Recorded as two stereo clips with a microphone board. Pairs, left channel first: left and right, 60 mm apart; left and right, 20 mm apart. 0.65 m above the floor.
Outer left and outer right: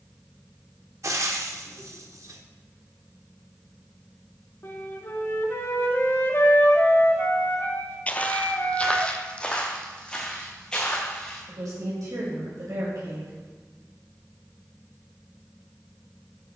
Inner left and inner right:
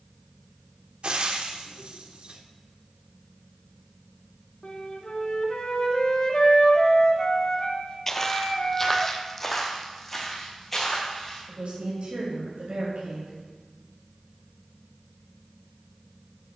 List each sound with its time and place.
1.0 s frying: 60° right (ahead or behind), 1.0 m
4.6 s a flute: 40° left (ahead or behind), 1.3 m
8.1 s footsteps: 25° left (ahead or behind), 0.8 m; by 11.4 s 15° left (ahead or behind), 3.5 m
11.5 s a woman speaking: 80° right, 2.5 m